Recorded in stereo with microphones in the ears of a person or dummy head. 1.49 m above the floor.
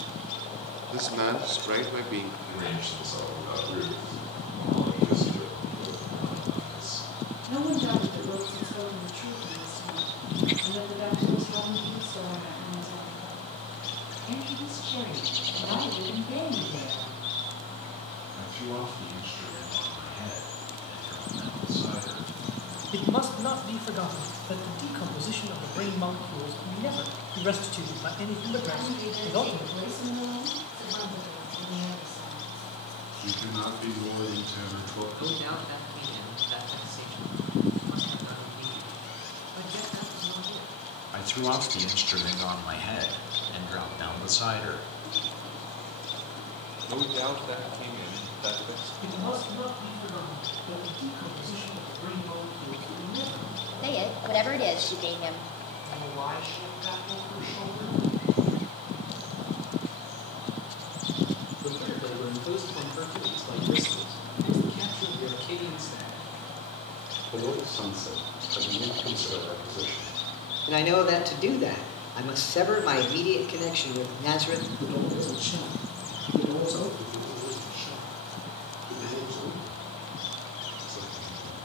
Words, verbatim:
This man sprayed my being arranged himself without roof. Because he did. No one doubted that Wilson had spoken the truth in this time, and that the doctor was talking to the store at his own. Introduce Jerry, and I didn't bang there. I threw off the instrument on my head and got an outsider. It must not be forgotten that the decomposition of the brain molecules can never be restituted by anything but rest, and ultimately... You cannot be more than ten or twelve. Without that medium, that fixation must have gone immediately. But yet that was not it. I threw off the instrument on my head and dropped down beside her. No doubt that came in, that fixed. It must not be forgotten that the decomposition of the brain molecules will never. Say it, whatever it is she gave him. And why she had got over her shoulder? The third labor imposed upon Hercules like Chrysalis is the capture of the Arcadian stag. Below the sunset, I begin to consider our position. And I know that to do that, I must sever my immediate connection with Nazareth. The door isn't shut. The door's open. The door isn't shut. The man is open.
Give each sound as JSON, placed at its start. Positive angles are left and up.
{"t": 0.9, "sound": "a man speaking", "side_deg": -60, "distance_m": 0.6}
{"t": 2.5, "sound": "a man speaking", "side_deg": -45, "distance_m": 3.0}
{"t": 7.5, "sound": "a woman speaking", "side_deg": -60, "distance_m": 3.0}
{"t": 14.3, "sound": "a woman speaking", "side_deg": 50, "distance_m": 1.8}
{"t": 18.4, "sound": "a man speaking", "side_deg": -15, "distance_m": 4.5}
{"t": 22.9, "sound": "a man speaking", "side_deg": 35, "distance_m": 1.0}
{"t": 28.7, "sound": "a woman speaking", "side_deg": -80, "distance_m": 1.9}
{"t": 33.2, "sound": "a man speaking", "side_deg": -85, "distance_m": 1.3}
{"t": 35.2, "sound": "a man speaking", "side_deg": -70, "distance_m": 1.0}
{"t": 41.1, "sound": "a man speaking", "side_deg": 80, "distance_m": 0.9}
{"t": 46.9, "sound": "a man speaking", "side_deg": -30, "distance_m": 0.5}
{"t": 49.0, "sound": "a man speaking", "side_deg": -85, "distance_m": 2.5}
{"t": 53.8, "sound": "a woman speaking", "side_deg": 25, "distance_m": 0.7}
{"t": 55.9, "sound": "a man speaking", "side_deg": 5, "distance_m": 1.6}
{"t": 61.6, "sound": "a man speaking", "side_deg": 45, "distance_m": 1.4}
{"t": 67.3, "sound": "a man speaking", "side_deg": -10, "distance_m": 1.6}
{"t": 70.7, "sound": "a man speaking", "side_deg": 50, "distance_m": 1.3}
{"t": 74.8, "sound": "a man speaking", "side_deg": 40, "distance_m": 3.5}
{"t": 77.0, "sound": "a man speaking", "side_deg": -50, "distance_m": 4.5}